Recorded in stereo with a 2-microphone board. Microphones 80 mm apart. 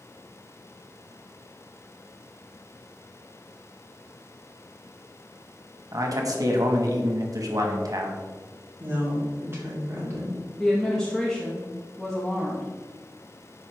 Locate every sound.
5.9 s a man speaking: 55° right (ahead or behind), 1.3 m
8.8 s a woman speaking: 30° right (ahead or behind), 2.5 m
10.6 s a woman speaking: 10° left (ahead or behind), 1.0 m